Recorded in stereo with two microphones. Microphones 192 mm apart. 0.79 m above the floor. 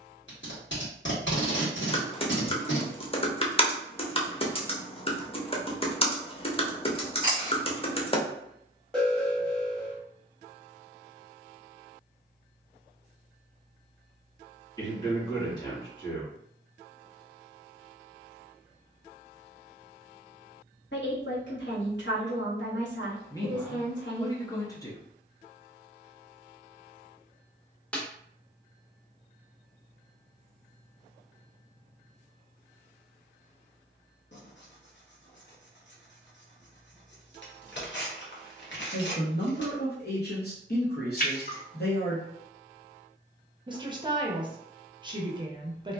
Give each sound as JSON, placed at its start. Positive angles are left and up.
{"t": 0.3, "sound": "tape being pulled", "side_deg": 70, "distance_m": 1.4}
{"t": 1.9, "sound": "typing on a keyboard", "side_deg": 30, "distance_m": 0.5}
{"t": 7.2, "sound": "chewing", "side_deg": 25, "distance_m": 1.4}
{"t": 8.9, "sound": "an alarm", "side_deg": 5, "distance_m": 0.9}
{"t": 14.8, "sound": "a man speaking", "side_deg": 20, "distance_m": 1.5}
{"t": 20.9, "sound": "a woman speaking", "side_deg": 65, "distance_m": 1.1}
{"t": 23.3, "sound": "a man speaking", "side_deg": 15, "distance_m": 0.5}
{"t": 27.9, "sound": "a snare drum", "side_deg": 5, "distance_m": 0.6}
{"t": 34.3, "sound": "tearing paper", "side_deg": 65, "distance_m": 0.7}
{"t": 38.9, "sound": "a man speaking", "side_deg": 55, "distance_m": 0.6}
{"t": 41.2, "sound": "a splash", "side_deg": 45, "distance_m": 0.8}
{"t": 43.7, "sound": "a woman speaking", "side_deg": -25, "distance_m": 0.6}